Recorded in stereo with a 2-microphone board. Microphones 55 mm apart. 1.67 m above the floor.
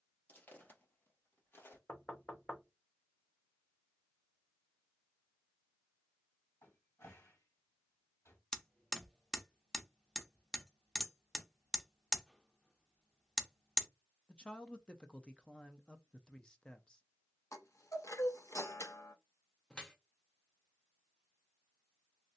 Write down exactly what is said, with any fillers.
The child with difficulty climbed up the three steps.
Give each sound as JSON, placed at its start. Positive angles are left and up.
{"t": 0.3, "sound": "footsteps", "side_deg": 30, "distance_m": 1.9}
{"t": 1.9, "sound": "knocking", "side_deg": 25, "distance_m": 0.8}
{"t": 6.6, "sound": "a cupboard door", "side_deg": 65, "distance_m": 2.5}
{"t": 8.5, "sound": "hammering", "side_deg": 10, "distance_m": 0.7}
{"t": 14.3, "sound": "a man speaking", "side_deg": 20, "distance_m": 0.6}
{"t": 17.5, "sound": "a chime", "side_deg": 80, "distance_m": 0.7}
{"t": 19.7, "sound": "dripping", "side_deg": 20, "distance_m": 0.8}